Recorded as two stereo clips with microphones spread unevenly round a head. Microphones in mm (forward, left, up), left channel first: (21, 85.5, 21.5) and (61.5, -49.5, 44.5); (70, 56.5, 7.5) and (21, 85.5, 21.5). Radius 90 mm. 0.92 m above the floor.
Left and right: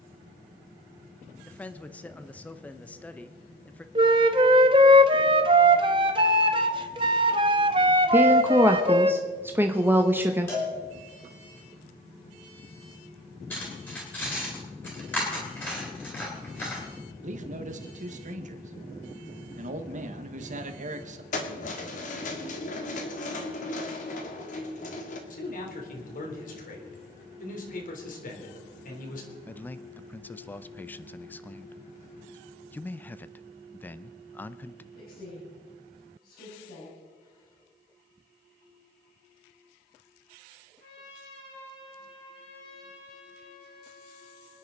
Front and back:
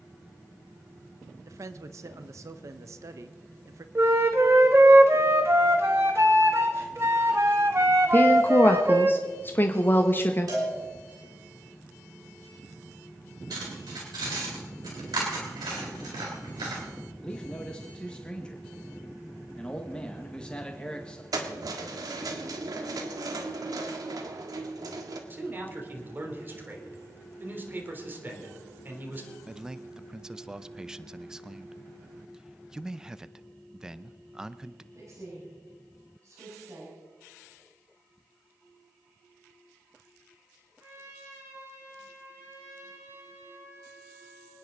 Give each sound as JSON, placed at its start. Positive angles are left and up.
{"t": 1.5, "sound": "a man speaking", "azimuth_deg": 170, "distance_m": 0.7}
{"t": 4.0, "sound": "a flute", "azimuth_deg": -135, "distance_m": 0.6}
{"t": 8.1, "sound": "a woman speaking", "azimuth_deg": 5, "distance_m": 0.9}
{"t": 10.5, "sound": "a cowbell", "azimuth_deg": -175, "distance_m": 3.5}
{"t": 13.5, "sound": "cutlery clinking", "azimuth_deg": -175, "distance_m": 3.5}
{"t": 17.2, "sound": "a man speaking", "azimuth_deg": -90, "distance_m": 1.3}
{"t": 21.3, "sound": "keys jangling", "azimuth_deg": 140, "distance_m": 1.7}
{"t": 25.3, "sound": "a man speaking", "azimuth_deg": 95, "distance_m": 3.5}
{"t": 29.5, "sound": "a man speaking", "azimuth_deg": 55, "distance_m": 0.6}
{"t": 34.9, "sound": "a woman speaking", "azimuth_deg": 120, "distance_m": 5.5}
{"t": 40.8, "sound": "a trumpet", "azimuth_deg": 110, "distance_m": 7.5}